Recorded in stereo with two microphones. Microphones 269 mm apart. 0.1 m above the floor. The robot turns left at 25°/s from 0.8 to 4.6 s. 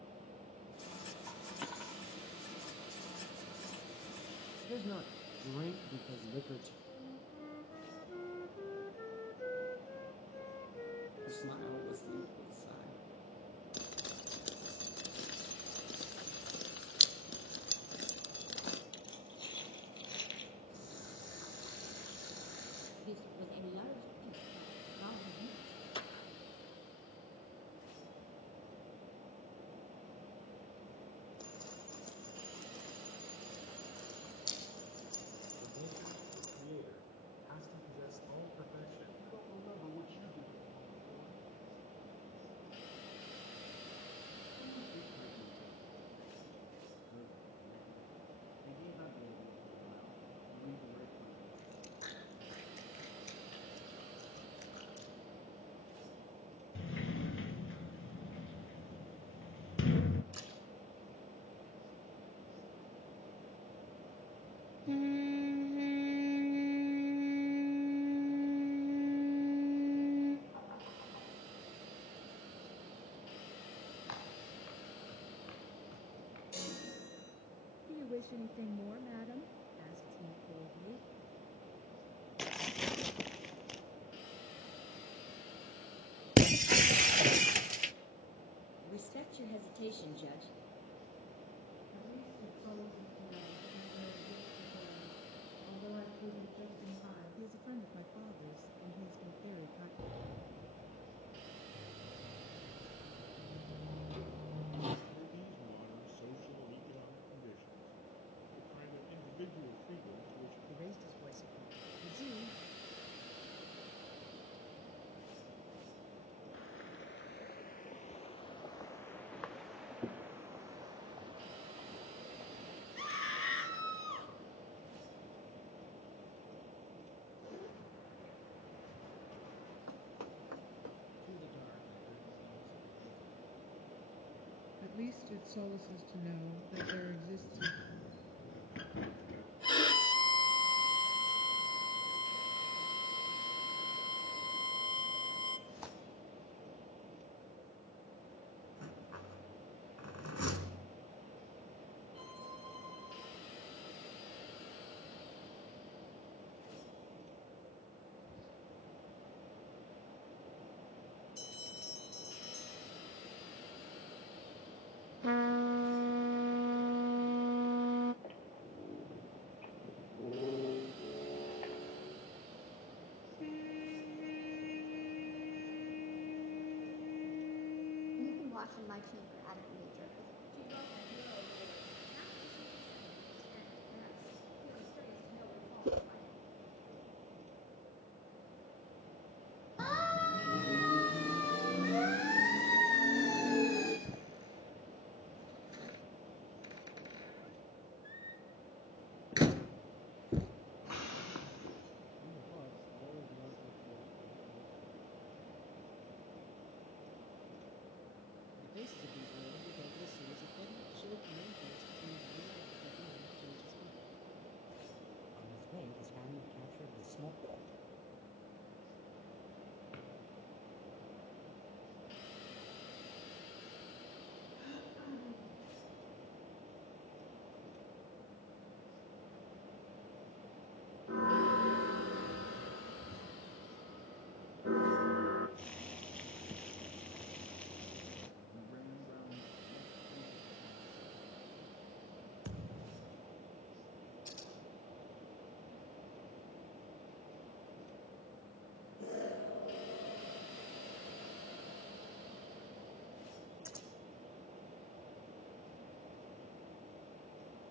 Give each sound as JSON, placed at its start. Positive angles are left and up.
{"t": 1.3, "sound": "a dropped coin", "side_deg": 10, "distance_m": 4.0}
{"t": 4.6, "sound": "a man speaking", "side_deg": 5, "distance_m": 2.5}
{"t": 6.8, "sound": "a flute", "side_deg": 10, "distance_m": 1.3}
{"t": 11.3, "sound": "a man speaking", "side_deg": 45, "distance_m": 3.5}
{"t": 13.7, "sound": "dripping", "side_deg": 45, "distance_m": 0.7}
{"t": 18.9, "sound": "keys jangling", "side_deg": 15, "distance_m": 2.5}
{"t": 20.7, "sound": "a running tap", "side_deg": 65, "distance_m": 4.0}
{"t": 23.0, "sound": "a woman speaking", "side_deg": -65, "distance_m": 3.5}
{"t": 25.9, "sound": "a clap", "side_deg": 20, "distance_m": 1.4}
{"t": 31.4, "sound": "dripping", "side_deg": 15, "distance_m": 5.5}
{"t": 35.6, "sound": "a man speaking", "side_deg": -70, "distance_m": 5.5}
{"t": 39.2, "sound": "a woman speaking", "side_deg": 20, "distance_m": 7.5}
{"t": 44.6, "sound": "a man speaking", "side_deg": 70, "distance_m": 4.0}
{"t": 51.6, "sound": "chewing", "side_deg": 25, "distance_m": 2.5}
{"t": 56.8, "sound": "a sliding door", "side_deg": 50, "distance_m": 1.0}
{"t": 60.3, "sound": "a camera shutter", "side_deg": -70, "distance_m": 5.5}
{"t": 64.9, "sound": "a trumpet", "side_deg": -25, "distance_m": 1.7}
{"t": 70.5, "sound": "knocking", "side_deg": 45, "distance_m": 9.5}
{"t": 74.1, "sound": "typing on a keyboard", "side_deg": 65, "distance_m": 7.0}
{"t": 76.5, "sound": "a chime", "side_deg": 35, "distance_m": 9.5}
{"t": 77.9, "sound": "a woman speaking", "side_deg": -10, "distance_m": 1.5}
{"t": 82.4, "sound": "tearing paper", "side_deg": 0, "distance_m": 1.0}
{"t": 86.4, "sound": "breaking glass", "side_deg": -30, "distance_m": 0.5}
{"t": 88.8, "sound": "a woman speaking", "side_deg": 45, "distance_m": 3.0}
{"t": 91.9, "sound": "a woman speaking", "side_deg": 50, "distance_m": 8.5}
{"t": 97.4, "sound": "a woman speaking", "side_deg": -20, "distance_m": 1.1}
{"t": 100.0, "sound": "a sliding door", "side_deg": -25, "distance_m": 2.0}
{"t": 105.1, "sound": "a man speaking", "side_deg": 55, "distance_m": 2.5}
{"t": 110.7, "sound": "a man speaking", "side_deg": -10, "distance_m": 1.2}
{"t": 116.5, "sound": "footsteps", "side_deg": 50, "distance_m": 1.8}
{"t": 123.0, "sound": "a scream", "side_deg": 50, "distance_m": 2.0}
{"t": 127.4, "sound": "a zipper", "side_deg": 25, "distance_m": 6.5}
{"t": 129.9, "sound": "footsteps", "side_deg": -85, "distance_m": 1.1}
{"t": 131.2, "sound": "a man speaking", "side_deg": 50, "distance_m": 3.0}
{"t": 134.8, "sound": "a woman speaking", "side_deg": -35, "distance_m": 1.7}
{"t": 136.8, "sound": "a squeak", "side_deg": 50, "distance_m": 1.8}
{"t": 139.6, "sound": "a violin", "side_deg": 15, "distance_m": 1.1}
{"t": 145.7, "sound": "tearing paper", "side_deg": -5, "distance_m": 2.5}
{"t": 148.8, "sound": "a rattle", "side_deg": -65, "distance_m": 1.7}
{"t": 152.1, "sound": "a violin", "side_deg": 65, "distance_m": 8.5}
{"t": 158.2, "sound": "whispering", "side_deg": -15, "distance_m": 4.0}
{"t": 161.4, "sound": "a bell", "side_deg": -35, "distance_m": 0.9}
{"t": 165.2, "sound": "a trumpet", "side_deg": -50, "distance_m": 0.5}
{"t": 168.2, "sound": "a squeak", "side_deg": 25, "distance_m": 2.5}
{"t": 173.4, "sound": "a trumpet", "side_deg": 40, "distance_m": 4.0}
{"t": 178.2, "sound": "a woman speaking", "side_deg": -10, "distance_m": 5.0}
{"t": 180.5, "sound": "a woman speaking", "side_deg": 40, "distance_m": 6.5}
{"t": 185.8, "sound": "a whoosh", "side_deg": -65, "distance_m": 0.6}
{"t": 189.8, "sound": "a siren", "side_deg": 5, "distance_m": 3.5}
{"t": 194.1, "sound": "a door slam", "side_deg": -15, "distance_m": 1.1}
{"t": 200.8, "sound": "breaking glass", "side_deg": 80, "distance_m": 3.5}
{"t": 202.2, "sound": "a man speaking", "side_deg": 15, "distance_m": 2.5}
{"t": 208.6, "sound": "a man speaking", "side_deg": -25, "distance_m": 1.5}
{"t": 215.4, "sound": "a man speaking", "side_deg": 0, "distance_m": 3.0}
{"t": 217.4, "sound": "a whoosh", "side_deg": -25, "distance_m": 1.3}
{"t": 219.9, "sound": "a drawer", "side_deg": 80, "distance_m": 5.5}
{"t": 224.6, "sound": "throat clearing", "side_deg": 75, "distance_m": 6.0}
{"t": 231.1, "sound": "a bell", "side_deg": -55, "distance_m": 1.6}
{"t": 235.6, "sound": "boiling", "side_deg": 5, "distance_m": 0.9}
{"t": 238.4, "sound": "a man speaking", "side_deg": 50, "distance_m": 4.0}
{"t": 242.4, "sound": "a thud", "side_deg": -75, "distance_m": 1.1}
{"t": 244.3, "sound": "scissors", "side_deg": 30, "distance_m": 8.0}
{"t": 249.0, "sound": "an explosion", "side_deg": 60, "distance_m": 6.0}
{"t": 253.7, "sound": "scissors", "side_deg": -10, "distance_m": 1.8}